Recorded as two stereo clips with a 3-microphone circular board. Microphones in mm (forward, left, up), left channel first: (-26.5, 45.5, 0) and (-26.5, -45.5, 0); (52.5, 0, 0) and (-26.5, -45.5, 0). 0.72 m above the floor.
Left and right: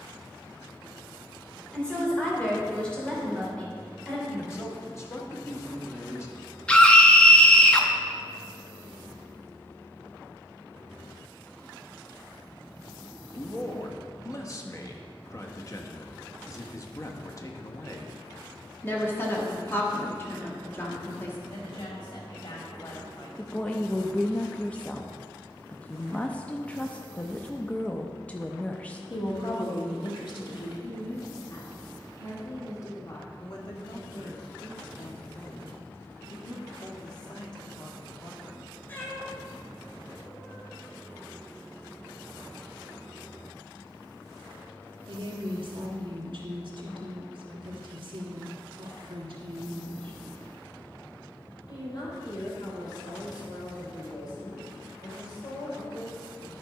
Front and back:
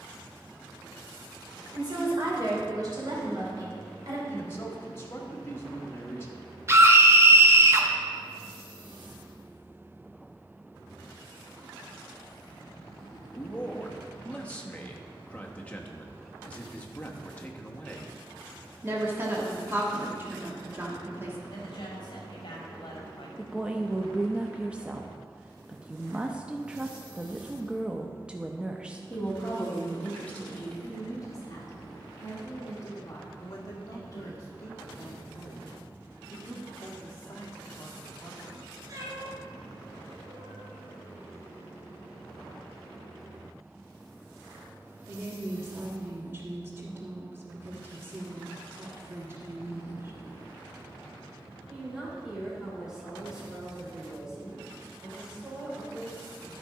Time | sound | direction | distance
1.7 | a woman speaking | 170° left | 3 m
4.3 | a man speaking | 70° left | 1.3 m
6.7 | a scream | 165° left | 1.0 m
13.3 | a man speaking | 90° left | 1.0 m
18.8 | a woman speaking | 150° left | 1.5 m
21.5 | a woman speaking | 65° left | 4 m
23.4 | a woman speaking | 145° left | 0.5 m
29.1 | a woman speaking | 100° left | 1.9 m
30.8 | a woman speaking | 60° left | 1.4 m
33.4 | a man speaking | 80° left | 2.0 m
38.9 | a cat meowing | 160° left | 2.5 m
45.1 | a woman speaking | 95° right | 1.9 m
51.7 | a woman speaking | 130° left | 3 m